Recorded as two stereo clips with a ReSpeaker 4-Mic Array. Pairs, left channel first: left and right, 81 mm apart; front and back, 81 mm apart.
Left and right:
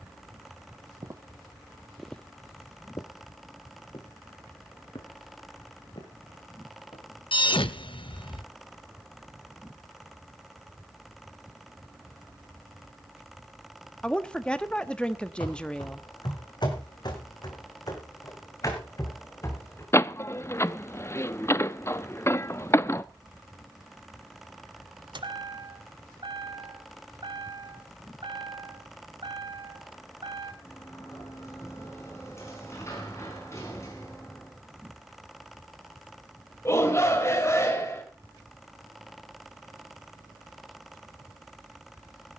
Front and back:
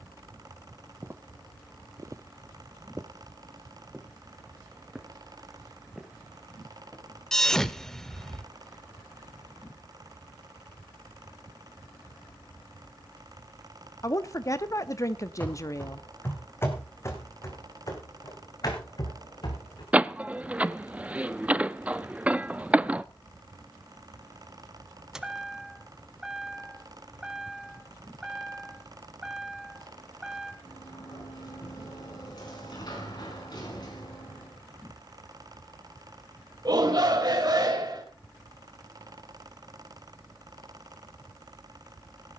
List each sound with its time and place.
1.0 s footsteps: 130° right, 1.1 m; by 7.0 s 95° left, 4 m
7.3 s a thud: 85° left, 0.7 m
14.0 s a woman speaking: 20° left, 0.9 m
15.4 s running footsteps: 75° left, 3 m; by 19.8 s 30° left, 3.5 m
19.9 s a door slam: 115° left, 0.5 m
25.1 s a chime: 100° right, 1.1 m
30.6 s a sliding door: 35° left, 5.5 m
36.6 s a shout: 145° left, 3.5 m